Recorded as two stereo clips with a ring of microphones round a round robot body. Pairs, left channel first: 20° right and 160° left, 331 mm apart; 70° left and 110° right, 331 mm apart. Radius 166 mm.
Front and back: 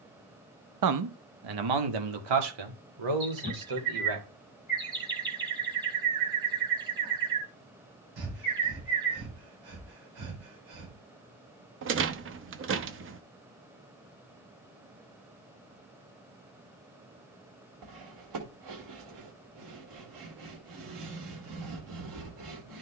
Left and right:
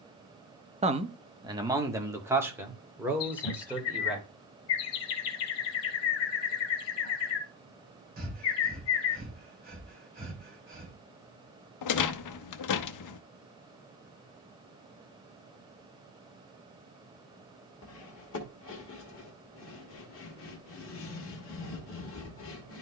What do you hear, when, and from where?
0.8 s a man speaking: straight behind, 0.8 m; by 4.2 s 160° left, 3 m
3.2 s a bird: 80° left, 1.6 m
8.2 s breathing: 175° right, 3 m
11.8 s a rattle: 105° left, 0.6 m
17.8 s cutlery clinking: 120° left, 1.7 m